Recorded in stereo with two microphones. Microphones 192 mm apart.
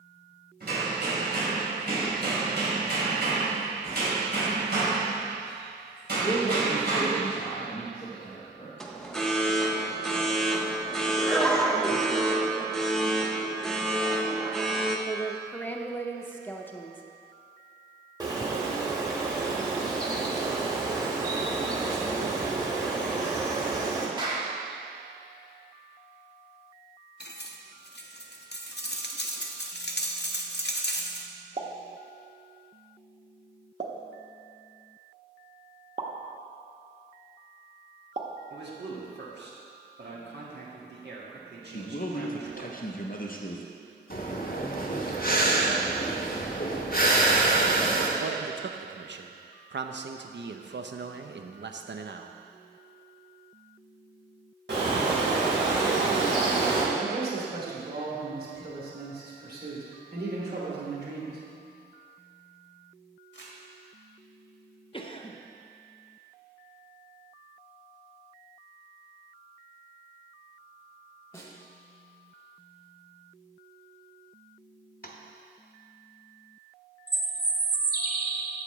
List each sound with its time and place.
0.6 s hammering: 55° right (ahead or behind), 3 m
6.2 s a man speaking: 25° left (ahead or behind), 1.4 m
8.8 s an alarm: centre (ahead or behind), 0.6 m
15.1 s a woman speaking: 10° left (ahead or behind), 0.6 m
18.2 s a bird: 20° right (ahead or behind), 0.9 m
24.2 s a clap: 25° right (ahead or behind), 1.3 m
27.2 s cutlery clinking: 60° left (ahead or behind), 0.5 m
31.6 s a pop: 40° right (ahead or behind), 0.7 m
38.5 s a man speaking: 65° right (ahead or behind), 1.4 m
41.7 s a man speaking: 45° left (ahead or behind), 0.6 m
44.1 s breathing: 50° left (ahead or behind), 0.9 m
48.2 s a man speaking: 70° right (ahead or behind), 0.5 m
54.7 s a bird: 75° right (ahead or behind), 2.5 m
56.9 s a man speaking: 55° right (ahead or behind), 2 m
63.3 s crumpling: 75° left (ahead or behind), 1.4 m
64.9 s a cough: 25° left (ahead or behind), 0.6 m
71.3 s a snare drum: 15° left (ahead or behind), 1.0 m
75.0 s tapping: 50° left (ahead or behind), 0.7 m
77.1 s a bird: 50° right (ahead or behind), 0.9 m